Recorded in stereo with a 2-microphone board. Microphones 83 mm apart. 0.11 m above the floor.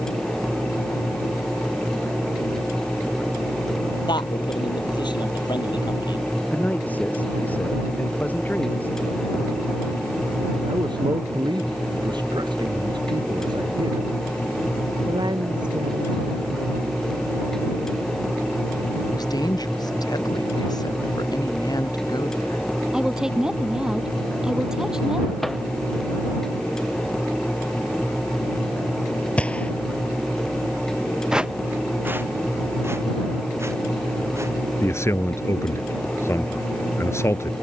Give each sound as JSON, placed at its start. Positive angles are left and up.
{"t": 4.1, "sound": "a man speaking", "side_deg": 65}
{"t": 6.5, "sound": "a man speaking", "side_deg": 20}
{"t": 10.7, "sound": "a man speaking", "side_deg": -65}
{"t": 15.1, "sound": "a woman speaking", "side_deg": -60}
{"t": 19.1, "sound": "a woman speaking", "side_deg": 55}
{"t": 22.9, "sound": "a woman speaking", "side_deg": -10}
{"t": 25.4, "sound": "a microwave", "side_deg": 0}
{"t": 29.4, "sound": "a gunshot", "side_deg": 15}
{"t": 31.3, "sound": "footsteps", "side_deg": -5}
{"t": 34.8, "sound": "a man speaking", "side_deg": 35}